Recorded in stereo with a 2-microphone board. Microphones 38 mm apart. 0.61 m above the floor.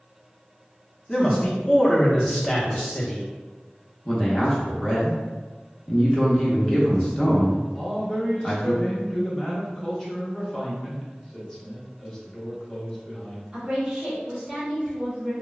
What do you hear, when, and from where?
1.1 s a man speaking: 25° left (ahead or behind), 0.8 m
4.0 s a man speaking: 15° left (ahead or behind), 0.6 m
7.7 s a man speaking: 15° left (ahead or behind), 0.7 m
13.5 s a woman speaking: 25° right (ahead or behind), 1.5 m